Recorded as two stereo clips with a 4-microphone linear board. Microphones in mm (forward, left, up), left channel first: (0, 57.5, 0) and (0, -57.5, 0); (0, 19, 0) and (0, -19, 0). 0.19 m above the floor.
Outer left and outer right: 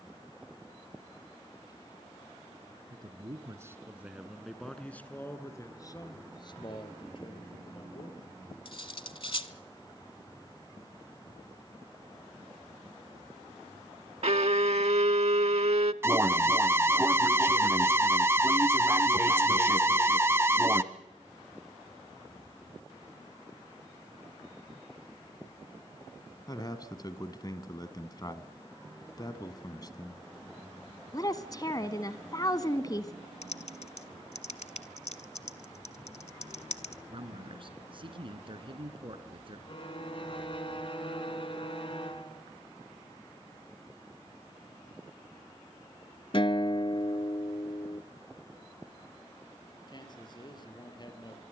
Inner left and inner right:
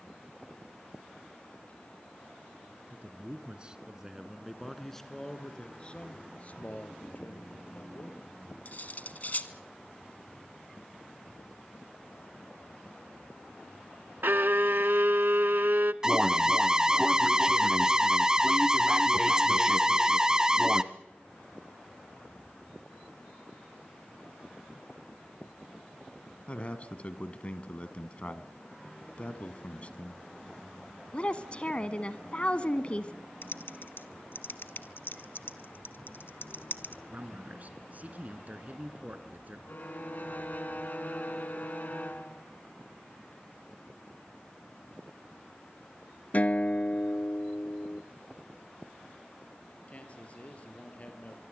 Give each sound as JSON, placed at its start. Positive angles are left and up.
{"t": 2.9, "sound": "a man speaking", "side_deg": -40, "distance_m": 2.5}
{"t": 8.7, "sound": "cutlery clinking", "side_deg": 45, "distance_m": 1.1}
{"t": 14.2, "sound": "a violin", "side_deg": -60, "distance_m": 0.7}
{"t": 16.0, "sound": "an alarm", "side_deg": -20, "distance_m": 0.9}
{"t": 26.5, "sound": "a man speaking", "side_deg": 35, "distance_m": 1.6}
{"t": 31.1, "sound": "a woman speaking", "side_deg": 35, "distance_m": 1.3}
{"t": 33.4, "sound": "typing on a keyboard", "side_deg": 70, "distance_m": 0.9}
{"t": 37.1, "sound": "a man speaking", "side_deg": -45, "distance_m": 2.0}
{"t": 39.7, "sound": "a violin", "side_deg": 50, "distance_m": 1.7}
{"t": 46.3, "sound": "a guitar", "side_deg": 45, "distance_m": 0.7}
{"t": 49.9, "sound": "a man speaking", "side_deg": 40, "distance_m": 4.5}